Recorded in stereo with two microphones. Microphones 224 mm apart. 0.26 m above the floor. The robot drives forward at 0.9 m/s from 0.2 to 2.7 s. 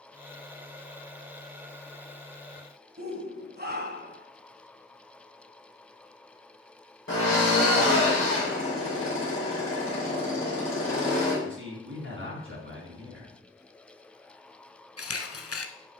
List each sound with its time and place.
3.0 s a shout: 45° right (ahead or behind), 1.3 m
7.1 s a drill: 65° left (ahead or behind), 3.5 m
11.4 s a man speaking: 60° right (ahead or behind), 2.5 m
15.0 s a camera shutter: 75° left (ahead or behind), 0.6 m